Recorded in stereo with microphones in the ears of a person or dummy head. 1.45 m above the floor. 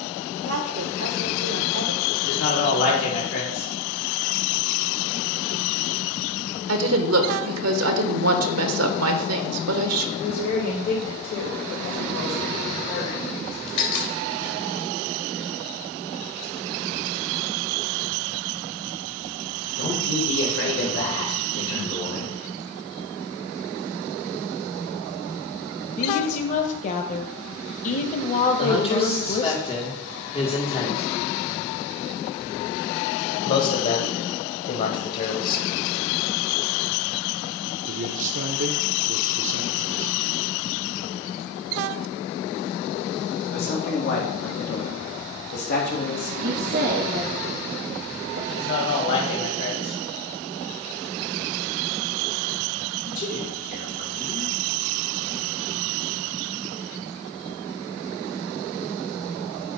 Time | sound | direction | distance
0.5 | a woman speaking | 75° right (ahead or behind) | 0.8 m
2.2 | a man speaking | 80° left | 3.5 m
6.7 | a woman speaking | 85° right | 1.1 m
10.2 | a woman speaking | 60° left (ahead or behind) | 2.5 m
13.7 | a crack | 65° left (ahead or behind) | 2.5 m
19.8 | a man speaking | 85° left | 2 m
25.9 | a woman speaking | 50° left (ahead or behind) | 1.0 m
28.6 | a man speaking | 25° left (ahead or behind) | 1.7 m
33.5 | a man speaking | 55° left (ahead or behind) | 1.2 m
37.9 | a man speaking | 80° right | 0.7 m
43.5 | a man speaking | 55° left (ahead or behind) | 2.0 m
46.4 | a woman speaking | 50° right (ahead or behind) | 0.7 m
48.5 | a man speaking | 65° left (ahead or behind) | 1.5 m
53.1 | a man speaking | 40° left (ahead or behind) | 1.7 m